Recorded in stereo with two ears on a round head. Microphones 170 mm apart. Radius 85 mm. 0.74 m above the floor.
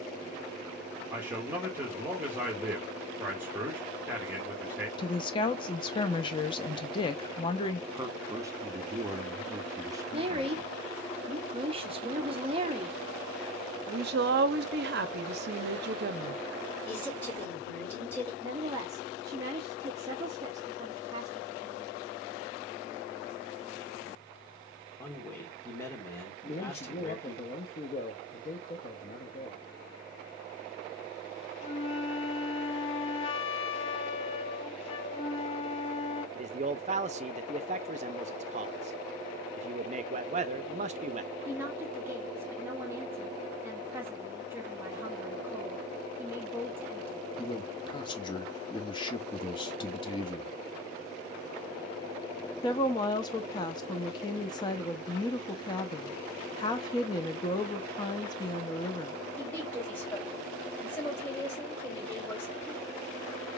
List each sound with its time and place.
1.1 s a man speaking: 10° right (ahead or behind), 1.1 m
5.0 s a woman speaking: 25° left (ahead or behind), 0.5 m
8.0 s a man speaking: 15° right (ahead or behind), 0.7 m
10.1 s a woman speaking: 30° right (ahead or behind), 0.8 m
13.9 s a woman speaking: 60° right (ahead or behind), 0.7 m
16.9 s a woman speaking: 10° left (ahead or behind), 2.5 m
18.4 s a woman speaking: 20° right (ahead or behind), 0.9 m
25.0 s a man speaking: 15° left (ahead or behind), 1.6 m
26.4 s a man speaking: 35° left (ahead or behind), 0.7 m
31.6 s a flute: 30° left (ahead or behind), 0.7 m
36.4 s a man speaking: 40° right (ahead or behind), 0.5 m
41.5 s a woman speaking: 10° right (ahead or behind), 1.1 m
47.4 s a man speaking: 25° left (ahead or behind), 0.7 m
52.6 s a woman speaking: 20° left (ahead or behind), 0.7 m
59.4 s a woman speaking: 10° left (ahead or behind), 2.5 m